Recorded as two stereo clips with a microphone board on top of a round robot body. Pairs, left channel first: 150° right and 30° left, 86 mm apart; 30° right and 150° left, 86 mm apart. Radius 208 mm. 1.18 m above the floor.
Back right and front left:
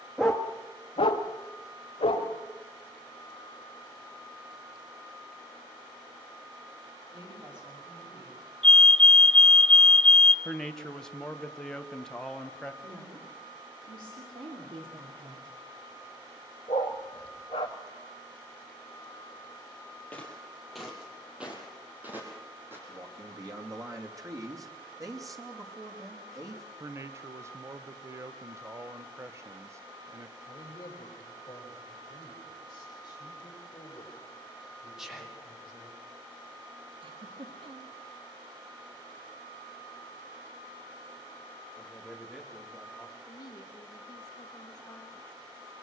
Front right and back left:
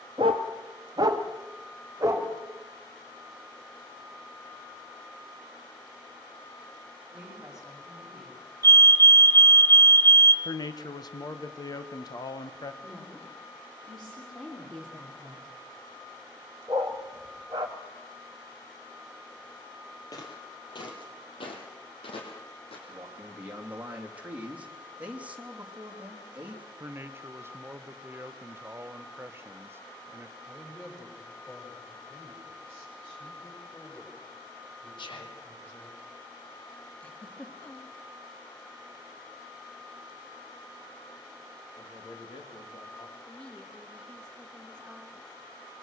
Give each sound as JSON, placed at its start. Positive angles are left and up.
{"t": 0.2, "sound": "a dog barking", "azimuth_deg": 115, "distance_m": 0.6}
{"t": 7.1, "sound": "a woman speaking", "azimuth_deg": 70, "distance_m": 7.5}
{"t": 8.6, "sound": "a fire alarm", "azimuth_deg": 130, "distance_m": 1.7}
{"t": 10.4, "sound": "a man speaking", "azimuth_deg": -70, "distance_m": 1.4}
{"t": 12.8, "sound": "a woman speaking", "azimuth_deg": 55, "distance_m": 3.5}
{"t": 16.7, "sound": "a dog barking", "azimuth_deg": -165, "distance_m": 0.6}
{"t": 20.1, "sound": "footsteps", "azimuth_deg": -75, "distance_m": 2.5}
{"t": 22.9, "sound": "a man speaking", "azimuth_deg": 80, "distance_m": 3.0}
{"t": 26.8, "sound": "a man speaking", "azimuth_deg": 85, "distance_m": 1.0}
{"t": 30.4, "sound": "a man speaking", "azimuth_deg": -105, "distance_m": 6.5}
{"t": 35.0, "sound": "whispering", "azimuth_deg": -55, "distance_m": 3.5}
{"t": 37.0, "sound": "a giggle", "azimuth_deg": 45, "distance_m": 2.5}
{"t": 41.8, "sound": "a man speaking", "azimuth_deg": -55, "distance_m": 2.5}
{"t": 43.3, "sound": "a woman speaking", "azimuth_deg": -110, "distance_m": 2.5}